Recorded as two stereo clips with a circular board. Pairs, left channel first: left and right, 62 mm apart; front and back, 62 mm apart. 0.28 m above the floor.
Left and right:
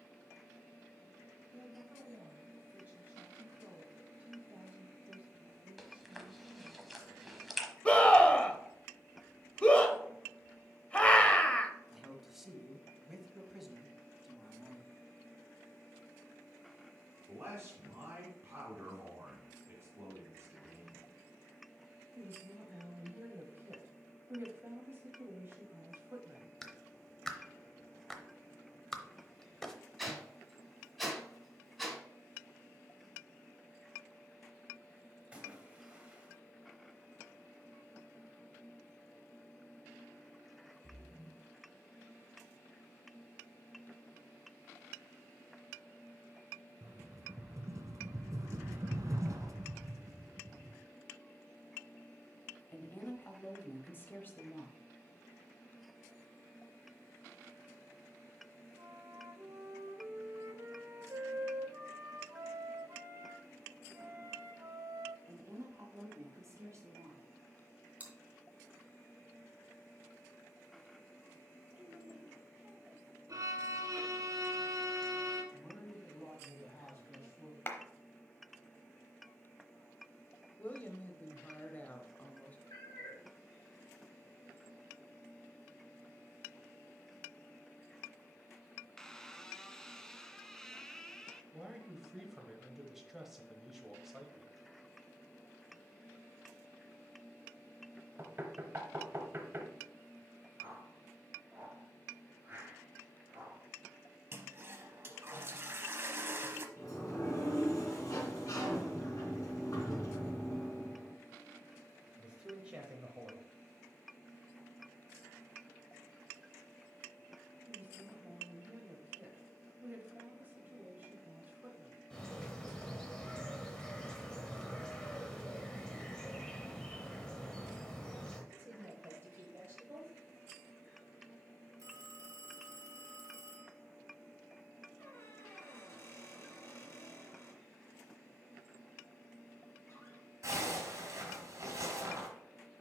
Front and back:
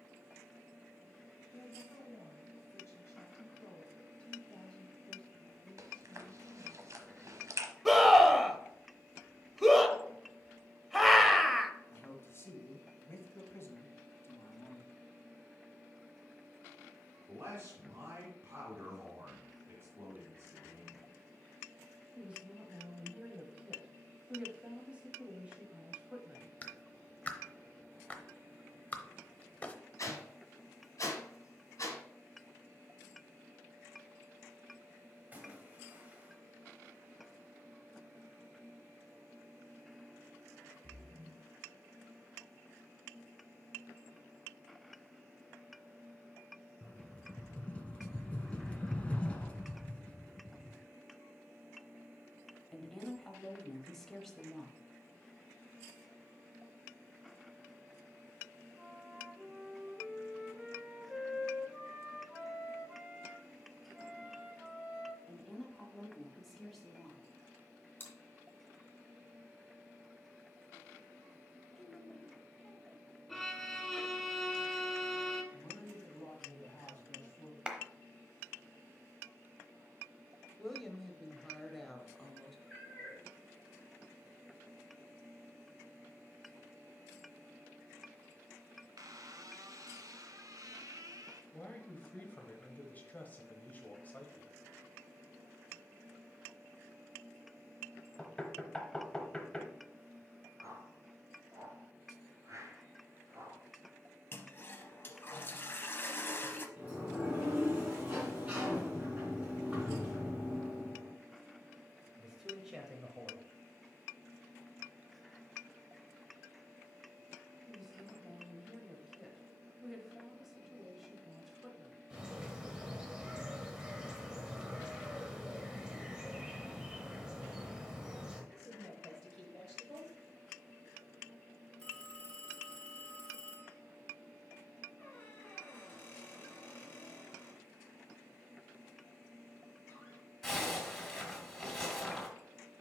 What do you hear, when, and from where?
1.5 s a woman speaking: 40° right, 1.7 m
3.9 s a woman speaking: 50° right, 1.0 m
5.8 s chewing: straight behind, 0.9 m
7.8 s a scream: 90° left, 0.9 m
11.9 s a man speaking: 5° right, 1.2 m
17.3 s a man speaking: 145° right, 2 m
22.1 s a woman speaking: 120° right, 1.2 m
26.6 s a clap: 15° left, 0.8 m
30.0 s a whoosh: straight ahead, 1.8 m
35.3 s a splash: 145° right, 1.3 m
40.8 s a splash: 170° right, 1.9 m
46.8 s a rattle: 70° right, 1.0 m
52.7 s a woman speaking: 75° left, 1.0 m
58.8 s a flute: 105° right, 1.0 m
65.3 s a woman speaking: 85° right, 2 m
68.0 s chewing: 40° right, 1.8 m
71.8 s a woman speaking: 70° right, 1.0 m
73.3 s a violin: 90° right, 1.3 m
75.5 s a man speaking: 55° left, 2.5 m
77.7 s a clap: 110° left, 0.9 m
80.6 s a woman speaking: 80° left, 1.0 m
82.7 s a cat meowing: 85° left, 2.5 m
89.0 s a squeak: 170° left, 0.5 m
91.5 s a man speaking: 10° right, 1.0 m
98.2 s knocking: 75° right, 1.0 m
100.6 s a whoosh: 155° right, 2 m
104.3 s a toilet flushing: 50° right, 0.8 m
106.8 s a sliding door: 115° left, 3 m
112.2 s a man speaking: 115° right, 1.0 m
117.7 s a woman speaking: 100° right, 1.1 m
122.1 s a bird: 130° left, 1.2 m
128.5 s a woman speaking: 70° right, 1.4 m
131.8 s a phone ringing: 75° right, 1.7 m
135.0 s a squeak: 55° left, 2.5 m
140.4 s a zipper: 85° right, 2.5 m